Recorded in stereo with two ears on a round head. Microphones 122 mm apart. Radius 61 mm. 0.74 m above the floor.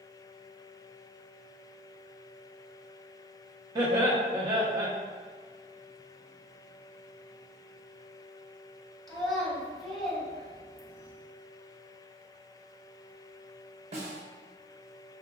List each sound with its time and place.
3.8 s laughter: 30° right (ahead or behind), 1.0 m
9.1 s a child speaking: centre (ahead or behind), 1.8 m
13.9 s a snare drum: 45° right (ahead or behind), 0.9 m